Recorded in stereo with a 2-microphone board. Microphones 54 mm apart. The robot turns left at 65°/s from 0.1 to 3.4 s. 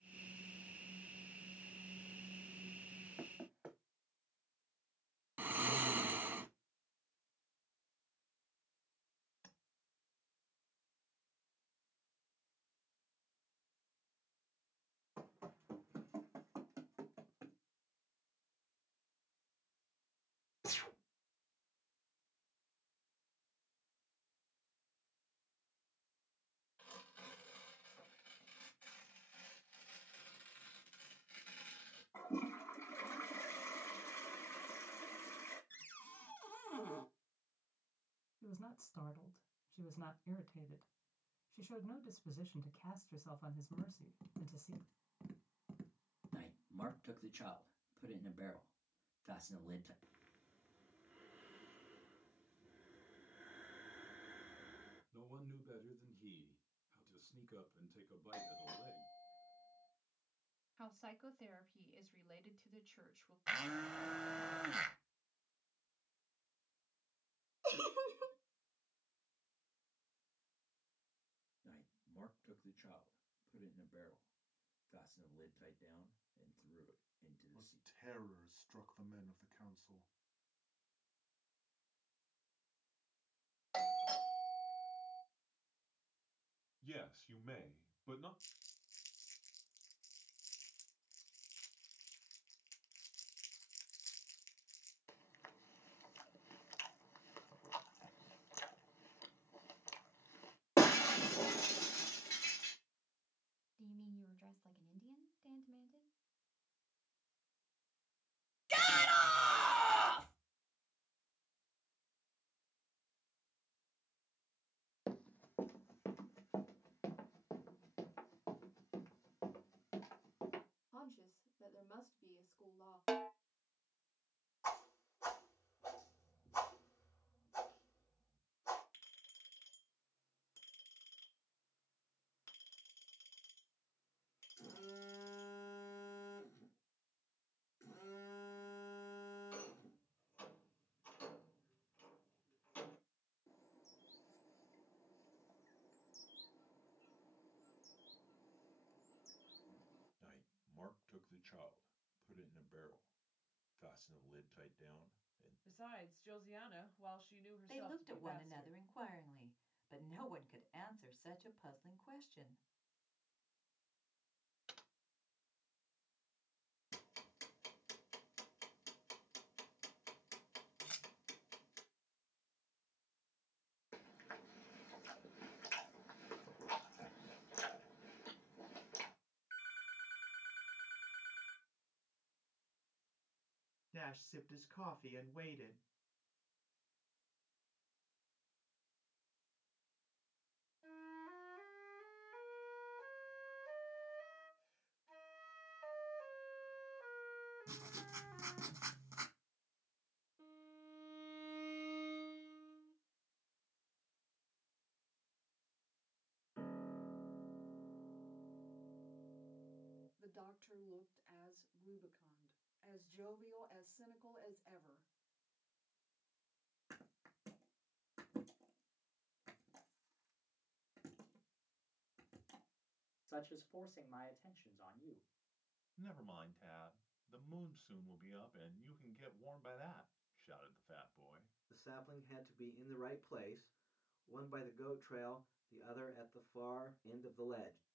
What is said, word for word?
She was not startled. She was not irritated. She showed no disposition to cast herself on his mercy and to seek. Night, Mark took the child, put it in a barrel, fastened the lid tight. No one knew better than he how to sneak up and take a bite at a leg. How psychotherapy is related to the church will... Night, Mark took the child, put it in a barrel, fastened the lid tight down, and threw it into the sea. Terror struck the men of the council. Yes, you may, but not... Do you mean you were dressed like an Indian? Dan demanded. Get off! Conscious that there must be a school law. Night, Mark took the child, put it in a barrel, fastened the lid tight down, and... Besides, Josiana, while she knew herself... They looked at one another inquiringly, but no one could answer such a puzzling question. Nash sipped his coffee and waited. The doctor looked as rubicund, as jovial, as cynical as ever. Such as forcing my attentions on you. Never mind, Tad. The moon soon will be up, and you can get warm by that, shouted the fat boy. The sapling had to be in the right place, one by the goat trail, the other at the far end of the ledge.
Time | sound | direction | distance
3.2 | knocking | 30° right (ahead or behind) | 0.9 m
5.4 | snoring | 40° right (ahead or behind) | 0.5 m
9.4 | tapping | 40° left (ahead or behind) | 1.5 m
15.2 | running footsteps | 35° right (ahead or behind) | 1.0 m
20.6 | a gunshot | 80° left | 2 m
26.8 | tearing paper | 30° left (ahead or behind) | 1.7 m
32.1 | a toilet flushing | 60° left (ahead or behind) | 1.6 m
35.7 | a cupboard door | 35° left (ahead or behind) | 0.8 m
38.4 | a woman speaking | 55° left (ahead or behind) | 1.9 m
43.7 | tapping | 25° right (ahead or behind) | 1.2 m
46.3 | a man speaking | 50° right (ahead or behind) | 2.5 m
50.0 | breathing | 25° right (ahead or behind) | 1.5 m
55.1 | a man speaking | 60° right (ahead or behind) | 2 m
58.3 | a doorbell | 35° left (ahead or behind) | 2.5 m
60.8 | a woman speaking | centre (ahead or behind) | 1.0 m
63.5 | a blender | 10° right (ahead or behind) | 0.7 m
67.6 | a giggle | 55° right (ahead or behind) | 0.6 m
71.6 | a man speaking | 70° left (ahead or behind) | 3.5 m
77.5 | a man speaking | 20° right (ahead or behind) | 1.3 m
83.7 | a doorbell | 15° left (ahead or behind) | 1.5 m
86.8 | a man speaking | 15° left (ahead or behind) | 1.4 m
88.4 | crumpling | 70° left (ahead or behind) | 0.7 m
95.1 | chewing | 55° left (ahead or behind) | 0.5 m
100.8 | breaking glass | 65° left (ahead or behind) | 1.8 m
103.8 | a woman speaking | 15° right (ahead or behind) | 1.7 m
108.7 | a shout | 10° left (ahead or behind) | 1.7 m
115.1 | running footsteps | 15° left (ahead or behind) | 0.6 m
120.9 | a woman speaking | 60° left (ahead or behind) | 3 m
123.1 | a snare drum | 5° left (ahead or behind) | 0.7 m
124.6 | a whoosh | 55° left (ahead or behind) | 3 m
128.9 | a clink | 60° left (ahead or behind) | 1.8 m
134.6 | a phone buzzing | 65° left (ahead or behind) | 2.5 m
139.5 | a rattle | 35° left (ahead or behind) | 2 m
143.5 | a bird | 70° left (ahead or behind) | 1.2 m
150.2 | a man speaking | 15° left (ahead or behind) | 1.9 m
155.7 | a woman speaking | 20° left (ahead or behind) | 2.0 m
157.7 | a woman speaking | 20° left (ahead or behind) | 1.4 m
164.7 | typing on a keyboard | 15° right (ahead or behind) | 0.7 m
166.9 | ticking | 70° left (ahead or behind) | 3 m
170.8 | keys jangling | 30° left (ahead or behind) | 0.7 m
173.9 | chewing | 45° left (ahead or behind) | 3 m
179.5 | a phone ringing | 75° left (ahead or behind) | 3 m
183.9 | a man speaking | 40° left (ahead or behind) | 2.5 m
190.8 | a flute | centre (ahead or behind) | 0.9 m
197.7 | writing | 70° right (ahead or behind) | 0.7 m
200.4 | a violin | 70° right (ahead or behind) | 2 m
206.6 | a piano | 45° left (ahead or behind) | 0.8 m
210.2 | a woman speaking | 35° right (ahead or behind) | 1.2 m
216.9 | a thud | 90° right | 2.5 m
223.3 | a man speaking | 60° left (ahead or behind) | 3 m
226.0 | a man speaking | 15° left (ahead or behind) | 1.1 m
231.7 | a man speaking | 65° left (ahead or behind) | 2 m